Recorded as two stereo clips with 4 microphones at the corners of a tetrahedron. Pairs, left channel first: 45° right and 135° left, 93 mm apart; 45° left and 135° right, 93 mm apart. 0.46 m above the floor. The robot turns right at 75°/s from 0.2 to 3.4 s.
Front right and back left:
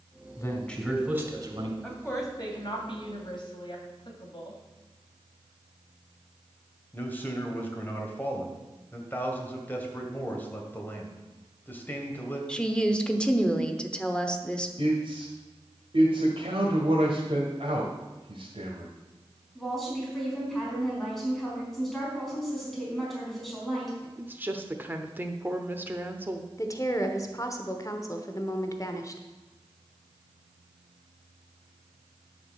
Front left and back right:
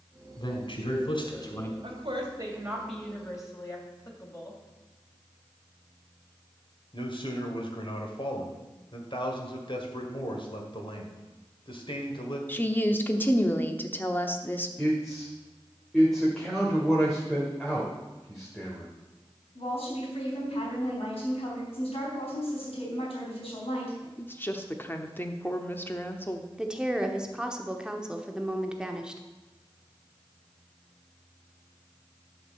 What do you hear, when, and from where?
0.4 s a man speaking: 5° left, 2 m; by 1.7 s 110° left, 2 m
1.8 s a woman speaking: 130° right, 2.5 m; by 4.6 s 10° right, 2.5 m
6.9 s a man speaking: 25° left, 1.9 m
12.5 s a woman speaking: 15° left, 0.8 m
14.8 s a man speaking: 130° left, 1.7 m
19.6 s a woman speaking: 45° left, 4 m
24.2 s a woman speaking: 90° left, 0.9 m
26.6 s a woman speaking: 60° right, 0.9 m